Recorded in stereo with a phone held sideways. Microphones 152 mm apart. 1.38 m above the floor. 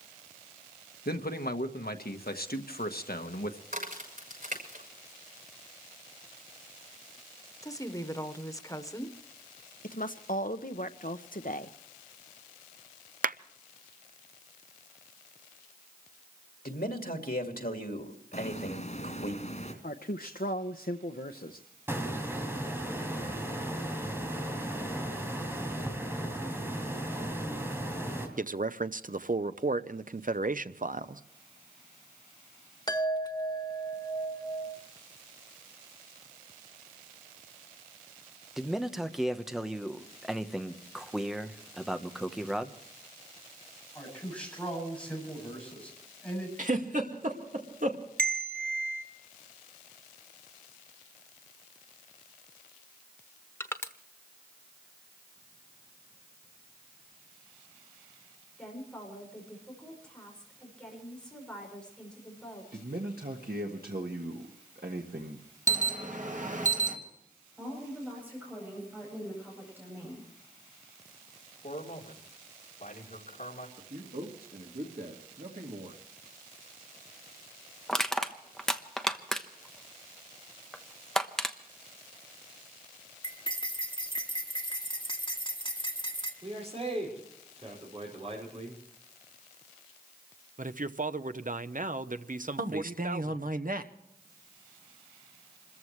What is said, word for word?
Then, putting my whip in my teeth, I stooped for a stone, and with... Does he leave it all to his cousin? It must all be worked off today. Did Minotaki ever tell you anything, Queen? Are two strong, simple verses. Gives a reference to the full report in the Confederation files. Did Minotaki ever tell you anything queer about Mukoki Rug? Are two strong, simple verses. And it... Then followed the difficult task of getting the survivors into the boat. Did Minotaki ever tell you anything? All of the last recordings are in the public domain. For a moment, fighting her karma. A few votes and a good day, nothing more. We are saved, shouted the boy delightedly. But if your father were to die now, there'd be some forty thousand. Somebody's standing on my neck.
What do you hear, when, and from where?
1.1 s a man speaking: 85° left, 1.2 m
3.7 s a crack: 75° right (ahead or behind), 6.5 m
7.6 s a woman speaking: 20° left (ahead or behind), 1.1 m
9.8 s a woman speaking: 65° left (ahead or behind), 0.8 m
13.2 s a clap: 65° right (ahead or behind), 0.5 m
16.6 s a man speaking: 80° left, 2 m
18.3 s a hiss: 50° left (ahead or behind), 2 m
19.8 s a man speaking: 70° left (ahead or behind), 0.7 m
21.9 s a hiss: 15° right (ahead or behind), 3 m
28.4 s a man speaking: 65° right (ahead or behind), 0.6 m
32.9 s a chime: 25° left (ahead or behind), 1.2 m
38.6 s a man speaking: centre (ahead or behind), 1.1 m
44.0 s a man speaking: 10° left (ahead or behind), 8.5 m
46.6 s a giggle: 55° right (ahead or behind), 2 m
48.2 s a bell: 70° right (ahead or behind), 2.5 m
53.6 s crushing: 15° left (ahead or behind), 1.1 m
58.6 s a woman speaking: 5° left (ahead or behind), 6 m
62.7 s a man speaking: 85° right, 1.5 m
65.7 s an alarm: 60° right (ahead or behind), 1.8 m
67.6 s a woman speaking: 10° right (ahead or behind), 8.5 m
71.6 s a man speaking: 60° left (ahead or behind), 3.5 m
73.8 s a man speaking: 80° right, 2 m
77.9 s crushing: 5° left (ahead or behind), 1.0 m
83.2 s cutlery clinking: 30° left (ahead or behind), 1.9 m
86.4 s a man speaking: 40° right (ahead or behind), 5.5 m
90.6 s a man speaking: 60° right (ahead or behind), 0.8 m
92.6 s a man speaking: 65° right (ahead or behind), 1.0 m